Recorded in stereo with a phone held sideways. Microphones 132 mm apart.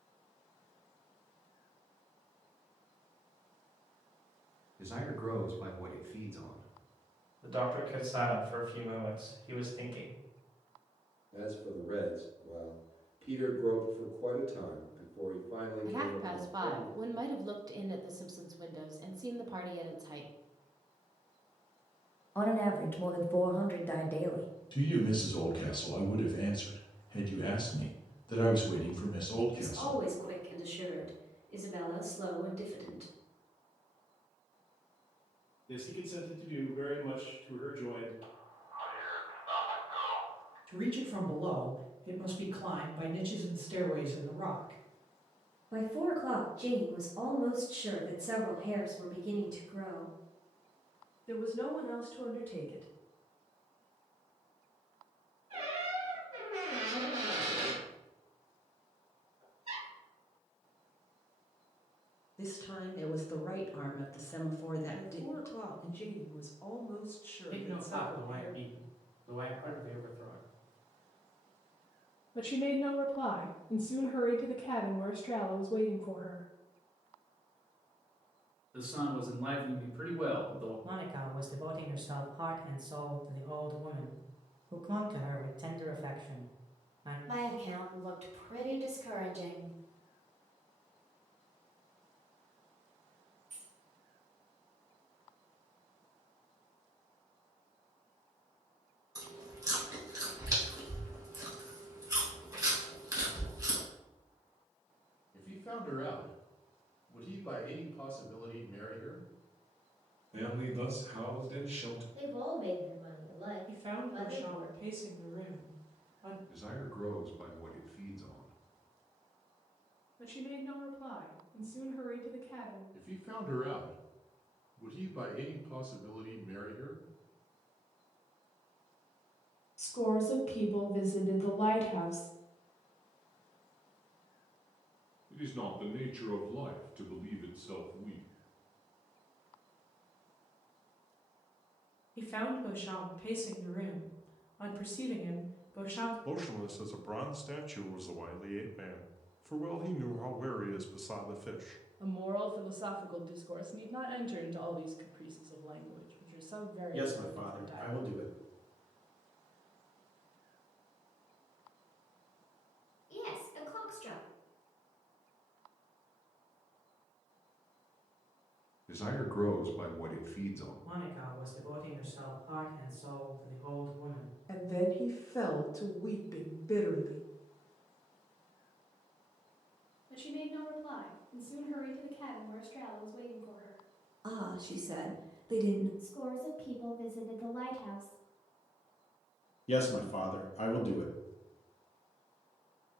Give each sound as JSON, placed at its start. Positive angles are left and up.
{"t": 4.8, "sound": "a man speaking", "side_deg": -20, "distance_m": 0.8}
{"t": 7.4, "sound": "a man speaking", "side_deg": -40, "distance_m": 1.4}
{"t": 11.3, "sound": "a man speaking", "side_deg": -45, "distance_m": 1.3}
{"t": 15.8, "sound": "a woman speaking", "side_deg": -30, "distance_m": 0.5}
{"t": 22.4, "sound": "a woman speaking", "side_deg": 15, "distance_m": 0.5}
{"t": 24.7, "sound": "a man speaking", "side_deg": 35, "distance_m": 0.8}
{"t": 29.5, "sound": "a woman speaking", "side_deg": -55, "distance_m": 1.6}
{"t": 35.7, "sound": "a man speaking", "side_deg": 40, "distance_m": 1.5}
{"t": 38.2, "sound": "a man speaking", "side_deg": -70, "distance_m": 2.0}
{"t": 40.7, "sound": "a man speaking", "side_deg": -40, "distance_m": 1.2}
{"t": 45.7, "sound": "a woman speaking", "side_deg": -25, "distance_m": 0.8}
{"t": 51.3, "sound": "a woman speaking", "side_deg": 15, "distance_m": 1.4}
{"t": 55.5, "sound": "a squeak", "side_deg": -55, "distance_m": 1.9}
{"t": 62.4, "sound": "a woman speaking", "side_deg": 25, "distance_m": 0.7}
{"t": 64.9, "sound": "a woman speaking", "side_deg": 15, "distance_m": 0.7}
{"t": 67.5, "sound": "a man speaking", "side_deg": -60, "distance_m": 1.6}
{"t": 72.3, "sound": "a woman speaking", "side_deg": 40, "distance_m": 0.5}
{"t": 78.7, "sound": "a man speaking", "side_deg": -15, "distance_m": 1.2}
{"t": 80.8, "sound": "a man speaking", "side_deg": -35, "distance_m": 0.7}
{"t": 87.3, "sound": "a woman speaking", "side_deg": -60, "distance_m": 1.3}
{"t": 93.5, "sound": "keys jangling", "side_deg": -65, "distance_m": 0.8}
{"t": 99.2, "sound": "chewing", "side_deg": -25, "distance_m": 1.1}
{"t": 105.3, "sound": "a man speaking", "side_deg": 20, "distance_m": 1.0}
{"t": 110.3, "sound": "a man speaking", "side_deg": -55, "distance_m": 1.2}
{"t": 112.2, "sound": "a woman speaking", "side_deg": -45, "distance_m": 1.6}
{"t": 113.7, "sound": "a woman speaking", "side_deg": -45, "distance_m": 1.5}
{"t": 116.5, "sound": "a man speaking", "side_deg": 0, "distance_m": 0.7}
{"t": 120.2, "sound": "a woman speaking", "side_deg": 20, "distance_m": 1.1}
{"t": 122.9, "sound": "a man speaking", "side_deg": -10, "distance_m": 0.8}
{"t": 129.8, "sound": "a woman speaking", "side_deg": 60, "distance_m": 0.8}
{"t": 135.3, "sound": "a man speaking", "side_deg": -10, "distance_m": 0.7}
{"t": 142.2, "sound": "a woman speaking", "side_deg": 15, "distance_m": 0.8}
{"t": 146.2, "sound": "a man speaking", "side_deg": 0, "distance_m": 0.5}
{"t": 152.0, "sound": "a woman speaking", "side_deg": -35, "distance_m": 0.5}
{"t": 156.9, "sound": "a man speaking", "side_deg": -40, "distance_m": 0.8}
{"t": 163.1, "sound": "a woman speaking", "side_deg": 65, "distance_m": 1.0}
{"t": 168.9, "sound": "a man speaking", "side_deg": 20, "distance_m": 0.6}
{"t": 170.8, "sound": "a man speaking", "side_deg": -65, "distance_m": 1.8}
{"t": 174.5, "sound": "a woman speaking", "side_deg": 25, "distance_m": 0.7}
{"t": 180.1, "sound": "a woman speaking", "side_deg": 40, "distance_m": 1.0}
{"t": 184.2, "sound": "a woman speaking", "side_deg": -30, "distance_m": 0.6}
{"t": 186.0, "sound": "a woman speaking", "side_deg": 15, "distance_m": 0.7}
{"t": 189.7, "sound": "a man speaking", "side_deg": 60, "distance_m": 0.5}